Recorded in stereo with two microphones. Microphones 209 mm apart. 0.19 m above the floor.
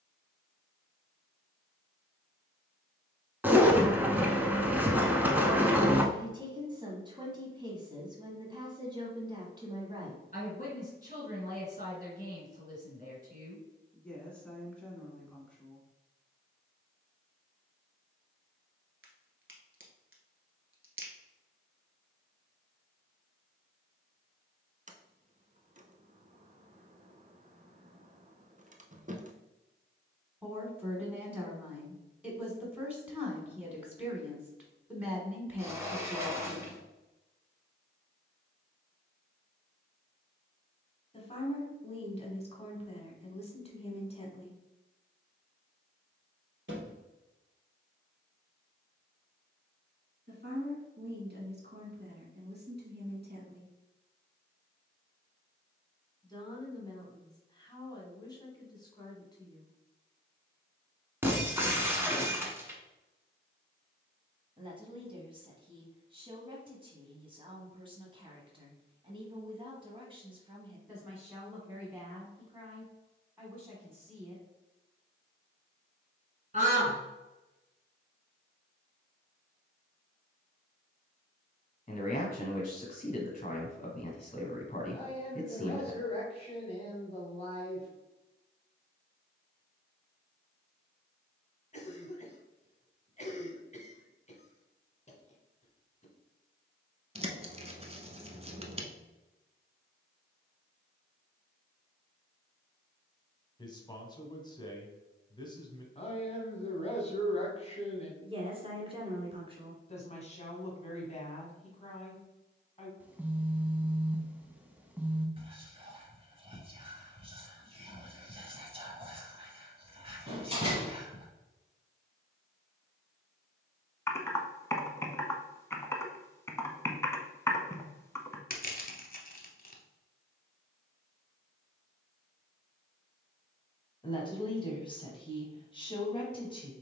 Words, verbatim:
I had taken some twenty paces when the passage opened out to my right. I have witnessed children lay aside their games to listen there too. Yes, I am generally punctual. Poor Ferdinand Armine. It was the first time he had experienced the maddening pain of jealousy. The farmer leaned on his corn planter and listened to him intently. The farmer leaned on his corn planter and listened to him intently. Dawn in the mountains. How I wish I could describe it to you. Let a leader, said he, show rectitude in his own personal character, and even without directions from him. Does my shell look very bad? He cried. I wish I could see it. Ah! In the reaction which succeeded the triumph of the anti-slavery party, I am it the seemed that resurrection and the life. His sponsor would say, this is me. I am the resurrection. Yes, I am generally punctual. Does my shell look very bad? He cried. I... Let a leader, said he, show rectitude.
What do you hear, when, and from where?
3.4 s a zipper: 10° right (ahead or behind), 0.7 m
6.1 s a woman speaking: 20° right (ahead or behind), 1.5 m
10.3 s a woman speaking: 40° left (ahead or behind), 2 m
13.9 s a woman speaking: 5° left (ahead or behind), 1.7 m
19.0 s a crack: 70° right (ahead or behind), 1.2 m
24.9 s a sliding door: 35° right (ahead or behind), 0.6 m
30.4 s a woman speaking: 5° right (ahead or behind), 1.3 m
35.6 s a sliding door: 10° right (ahead or behind), 1.1 m
41.1 s a woman speaking: 30° left (ahead or behind), 1.3 m
46.7 s a thud: 70° right (ahead or behind), 1.9 m
50.3 s a woman speaking: 55° right (ahead or behind), 2.0 m
56.2 s a woman speaking: 20° left (ahead or behind), 1.6 m
61.2 s breaking glass: 10° right (ahead or behind), 0.9 m
64.6 s a woman speaking: 25° right (ahead or behind), 1.1 m
70.9 s a woman speaking: 10° right (ahead or behind), 1.3 m
76.5 s a scream: 35° right (ahead or behind), 2 m
81.9 s a man speaking: 35° left (ahead or behind), 1.3 m
84.9 s a man speaking: 25° left (ahead or behind), 1.4 m
91.7 s a cough: 35° left (ahead or behind), 1.2 m
97.2 s a bird: 30° right (ahead or behind), 0.7 m
103.6 s a man speaking: 20° left (ahead or behind), 1.1 m
106.0 s a man speaking: 30° left (ahead or behind), 1.2 m
108.2 s a woman speaking: 25° right (ahead or behind), 1.7 m
109.9 s a woman speaking: 30° left (ahead or behind), 1.2 m
113.0 s a phone buzzing: 5° right (ahead or behind), 0.7 m
115.4 s whispering: 25° right (ahead or behind), 1.2 m
120.3 s a door slam: 25° right (ahead or behind), 1.4 m
124.1 s typing on a keyboard: 15° left (ahead or behind), 0.7 m
128.5 s crushing: 45° left (ahead or behind), 0.9 m
134.0 s a woman speaking: 25° left (ahead or behind), 1.3 m